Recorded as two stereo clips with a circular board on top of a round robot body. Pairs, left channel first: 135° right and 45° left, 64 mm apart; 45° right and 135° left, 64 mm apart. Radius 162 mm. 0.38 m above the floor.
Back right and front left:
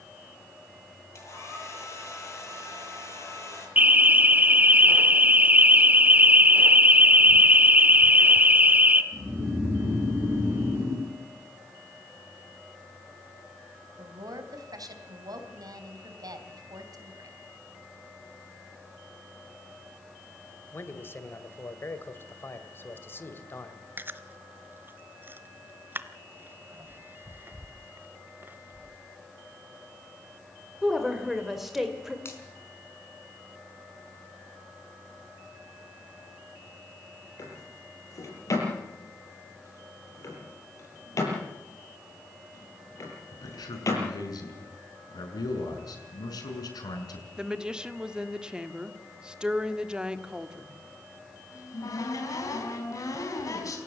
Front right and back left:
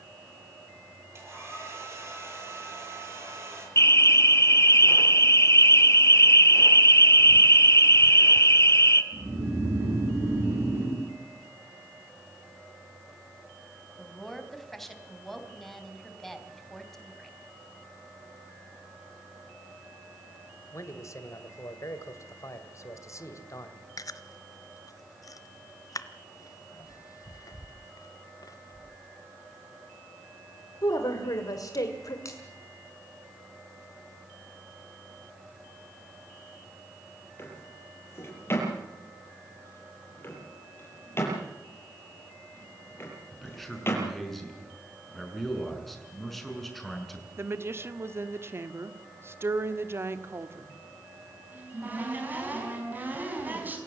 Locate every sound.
1.1 s a hair dryer: 175° right, 10 m
3.8 s an alarm: 15° right, 1.8 m
9.1 s snoring: 90° left, 8.5 m
14.0 s a woman speaking: 40° left, 3.5 m
20.7 s a man speaking: 80° right, 2 m
24.0 s chewing: 15° right, 0.8 m
30.8 s a woman speaking: 40° right, 2.5 m
32.2 s a finger snap: 85° right, 6 m
37.4 s a drawer: 100° right, 7.5 m
43.3 s a man speaking: 135° right, 6 m
47.4 s a woman speaking: 115° left, 1.7 m
51.5 s a cupboard door: 165° right, 5 m